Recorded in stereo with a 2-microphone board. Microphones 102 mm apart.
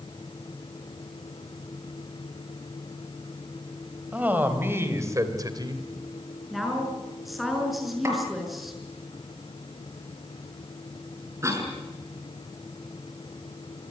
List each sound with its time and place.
4.1 s a man speaking: 15° right (ahead or behind), 3.5 m; by 5.9 s 45° right (ahead or behind), 2.5 m
6.5 s a woman speaking: centre (ahead or behind), 6 m
8.1 s a snare drum: 30° right (ahead or behind), 5.5 m
11.4 s a cough: 30° right (ahead or behind), 6.5 m